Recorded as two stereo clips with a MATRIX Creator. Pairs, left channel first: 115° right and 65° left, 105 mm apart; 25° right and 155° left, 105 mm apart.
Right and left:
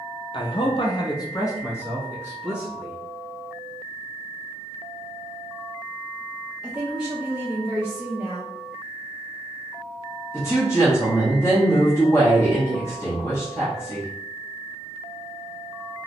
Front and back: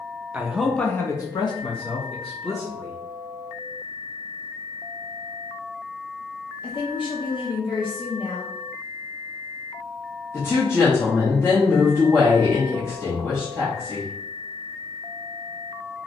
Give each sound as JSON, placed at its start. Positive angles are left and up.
{"t": 0.3, "sound": "a man speaking", "azimuth_deg": -130, "distance_m": 0.6}
{"t": 6.6, "sound": "a woman speaking", "azimuth_deg": -10, "distance_m": 0.6}
{"t": 10.3, "sound": "a woman speaking", "azimuth_deg": -70, "distance_m": 1.0}